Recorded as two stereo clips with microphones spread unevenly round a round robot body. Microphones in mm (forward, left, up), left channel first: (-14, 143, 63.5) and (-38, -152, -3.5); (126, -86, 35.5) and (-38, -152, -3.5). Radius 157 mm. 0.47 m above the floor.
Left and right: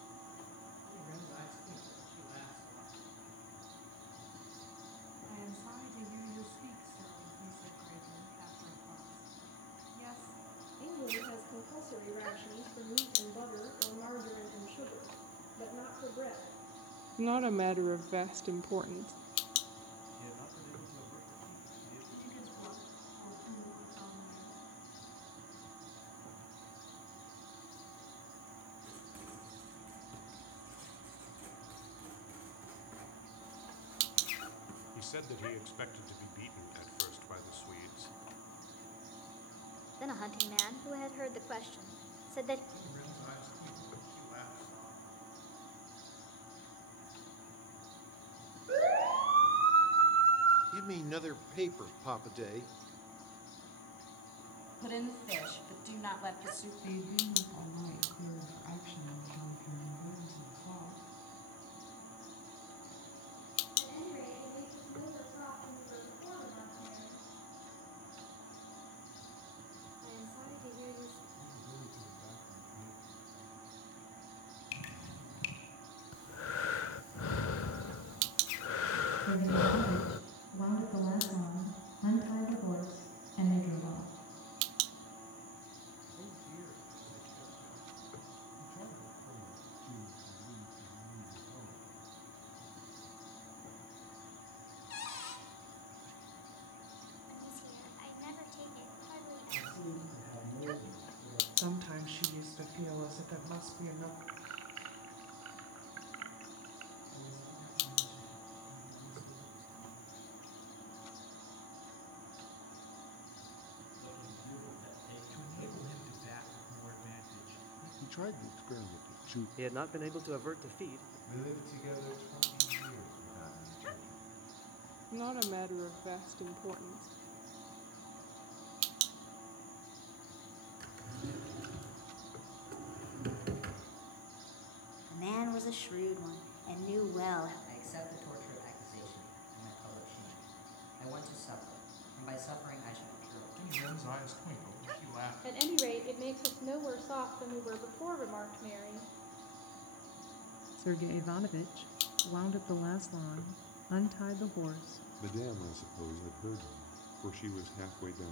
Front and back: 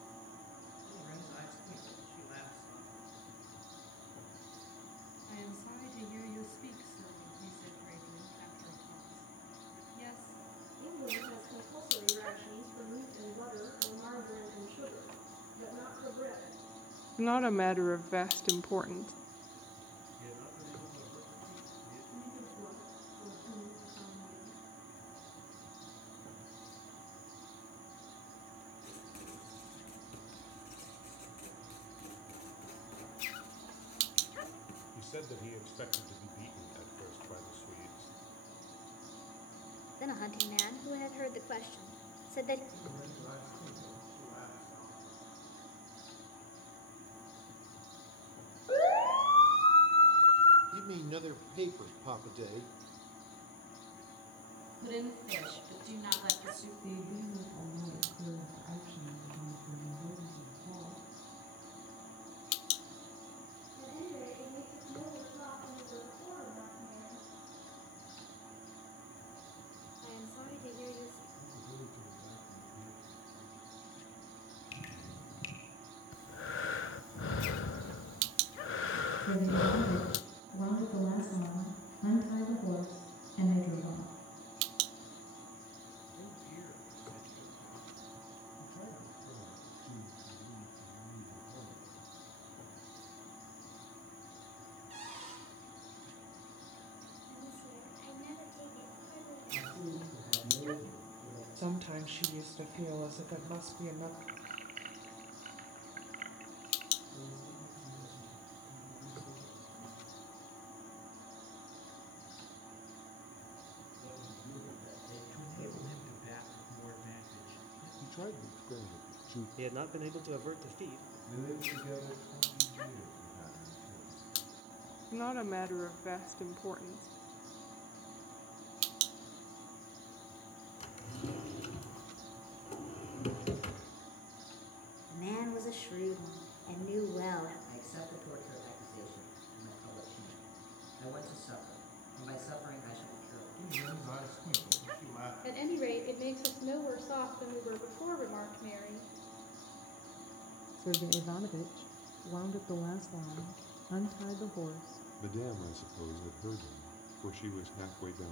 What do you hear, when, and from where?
0.9 s a man speaking: 20° left, 8.5 m; by 3.1 s 15° left, 7 m
5.3 s a woman speaking: 15° right, 3.5 m
10.8 s a woman speaking: 155° left, 9.5 m
17.2 s a woman speaking: 75° right, 0.7 m
20.2 s a man speaking: 165° left, 5 m
22.1 s a woman speaking: 110° left, 5 m
28.8 s writing: 15° right, 5 m
35.0 s a man speaking: 85° left, 1.4 m
40.0 s a woman speaking: 15° right, 1.7 m
42.7 s a man speaking: 100° left, 7 m
48.7 s a siren: 40° right, 4.5 m; by 50.6 s 35° right, 6 m
50.7 s a man speaking: 170° right, 1.2 m
54.8 s a woman speaking: 170° left, 3.5 m
56.8 s a woman speaking: 115° left, 5 m
63.8 s a woman speaking: 105° left, 7 m
70.0 s a woman speaking: 35° right, 1.8 m
71.4 s a man speaking: 5° left, 4 m
74.7 s dripping: 55° left, 2.5 m
76.1 s breathing: 35° left, 0.6 m
79.2 s a woman speaking: 40° left, 4.5 m
86.2 s a woman speaking: straight ahead, 8 m
88.6 s a man speaking: 10° left, 3.5 m
94.9 s a cupboard door: 135° left, 3.5 m
97.3 s a woman speaking: 90° left, 2.5 m
99.5 s a man speaking: 105° left, 8 m
101.6 s a woman speaking: 120° right, 2.5 m
104.2 s keys jangling: 125° right, 1.8 m
107.1 s a man speaking: 95° left, 9.5 m
114.0 s a man speaking: 80° left, 8.5 m
115.3 s a man speaking: 35° left, 3.5 m
118.0 s a man speaking: 90° left, 0.8 m
119.6 s a man speaking: 165° right, 1.1 m
121.3 s a man speaking: 120° left, 3.5 m
125.1 s a woman speaking: 65° right, 0.9 m
130.8 s a drawer: 35° right, 2 m
135.1 s a woman speaking: 60° left, 1.4 m
137.7 s a man speaking: 60° left, 5 m
143.6 s a man speaking: 110° left, 3.5 m
145.4 s a woman speaking: 10° right, 2 m
150.8 s a woman speaking: 95° left, 0.8 m
155.2 s a man speaking: 30° left, 1.2 m